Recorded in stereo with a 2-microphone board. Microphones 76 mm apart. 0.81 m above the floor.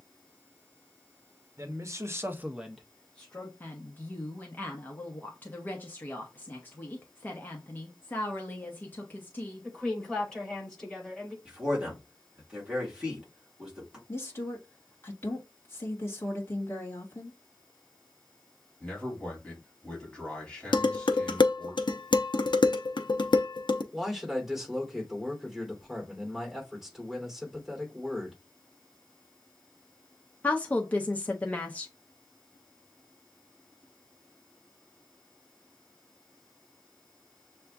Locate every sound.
1.6 s a man speaking: 40° right (ahead or behind), 1.0 m; by 3.5 s 20° left (ahead or behind), 1.0 m
3.6 s a woman speaking: 25° left (ahead or behind), 0.9 m
9.6 s a woman speaking: 5° left (ahead or behind), 4 m
11.4 s a man speaking: 10° right (ahead or behind), 1.7 m
14.1 s a woman speaking: 35° left (ahead or behind), 1.4 m
18.8 s a man speaking: 10° left (ahead or behind), 2 m
20.7 s dishes clattering: 85° left, 0.5 m
23.9 s a man speaking: 5° right (ahead or behind), 2.5 m
30.4 s a woman speaking: 20° left (ahead or behind), 0.5 m